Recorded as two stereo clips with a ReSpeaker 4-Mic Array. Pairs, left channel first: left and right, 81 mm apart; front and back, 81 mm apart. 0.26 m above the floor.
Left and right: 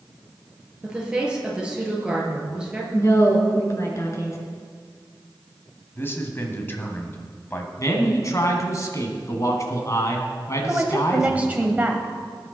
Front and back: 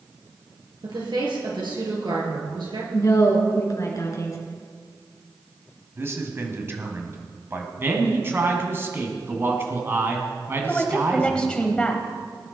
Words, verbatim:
But the face of the pseudo-gardener was very... No, replied Dantès. This has been determined by... Then he tried to escape the watchful eye by disguising... So I took the next train back.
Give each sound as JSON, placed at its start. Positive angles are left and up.
{"t": 0.8, "sound": "a woman speaking", "azimuth_deg": -165, "distance_m": 4.0}
{"t": 2.9, "sound": "a woman speaking", "azimuth_deg": 45, "distance_m": 3.0}
{"t": 6.0, "sound": "a man speaking", "azimuth_deg": 140, "distance_m": 1.9}
{"t": 7.8, "sound": "a man speaking", "azimuth_deg": 125, "distance_m": 2.0}
{"t": 10.7, "sound": "a woman speaking", "azimuth_deg": -55, "distance_m": 0.9}